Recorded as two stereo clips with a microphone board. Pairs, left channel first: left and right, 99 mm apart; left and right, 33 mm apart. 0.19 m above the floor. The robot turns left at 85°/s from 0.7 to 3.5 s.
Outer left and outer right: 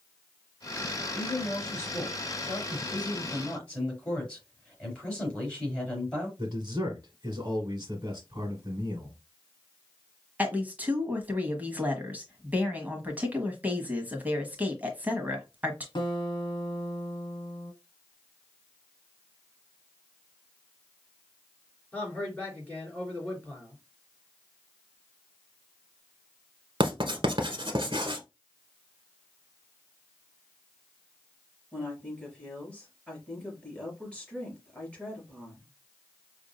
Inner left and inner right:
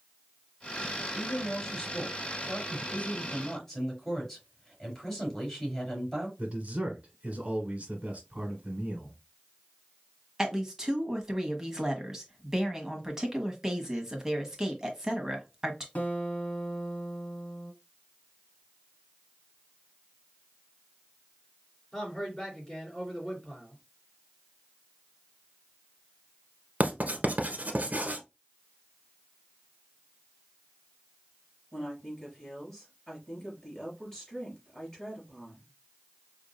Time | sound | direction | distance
1.1 | a woman speaking | 150° right | 4 m
6.4 | a man speaking | 35° right (ahead or behind) | 1.3 m
10.4 | a woman speaking | 15° right (ahead or behind) | 1.2 m
15.9 | a guitar | 50° left (ahead or behind) | 1.6 m
21.9 | a man speaking | 15° left (ahead or behind) | 3.5 m
26.8 | writing | 55° right (ahead or behind) | 1.1 m
31.7 | a woman speaking | 10° left (ahead or behind) | 3.5 m